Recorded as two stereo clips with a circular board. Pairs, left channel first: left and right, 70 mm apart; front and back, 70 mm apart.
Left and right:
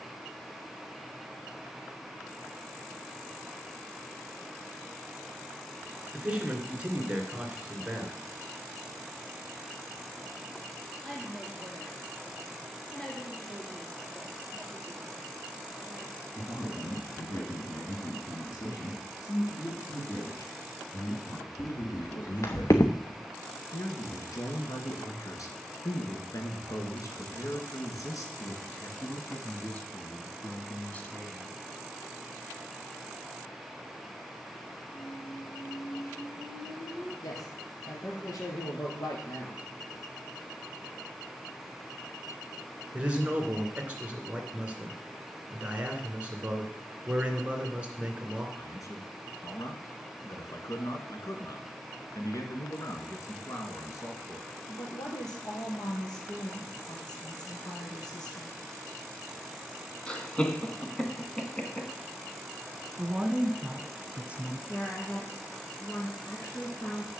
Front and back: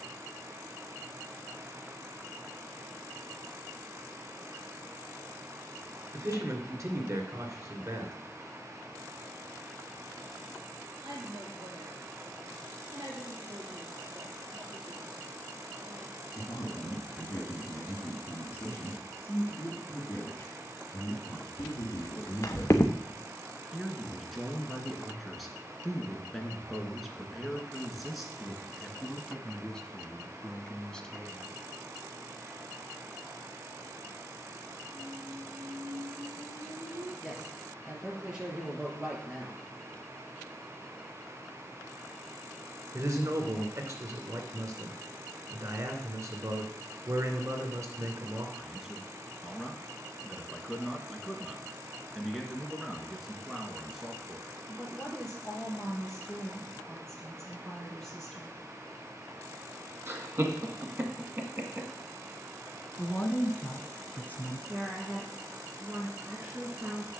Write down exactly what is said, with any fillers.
The fishermen continued their cautious advance. I know where, and I didn't know you, but the father, preparing to enter the conversation, seemed good to the village, and the party waited for the mother. Here he was joined by the archers, who, with bent bows, prepared to resist the attack. He looked up and whispered what Grogan was telling him. Yes, I'm perfectly sure he will vote right now. It is a noble and exquisite white muslin, a diaphanous above, wherein the mother must make a lock. Answered Alma that if I could not, I could not, and began to move around to get some flour and salt for her. But what is Alma's doing? Constance inquired her sister. One in five, it's not. Here, I have one actually found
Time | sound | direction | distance
6.1 | a man speaking | 160° right | 2.5 m
11.0 | a woman speaking | 175° left | 3.5 m
16.4 | a man speaking | 60° left | 4.5 m
21.6 | footsteps | 35° left | 1.7 m
23.7 | a man speaking | 90° left | 2.5 m
29.0 | a man speaking | 65° left | 1.2 m
34.9 | a squeak | 140° left | 3.5 m
37.2 | a man speaking | 100° left | 4 m
42.9 | a man speaking | 160° right | 2 m
48.6 | a man speaking | 95° left | 2 m
54.7 | a woman speaking | 85° left | 4 m
60.1 | laughter | 155° left | 2.0 m
63.0 | a woman speaking | 35° right | 1.5 m
64.7 | a woman speaking | 130° left | 1.7 m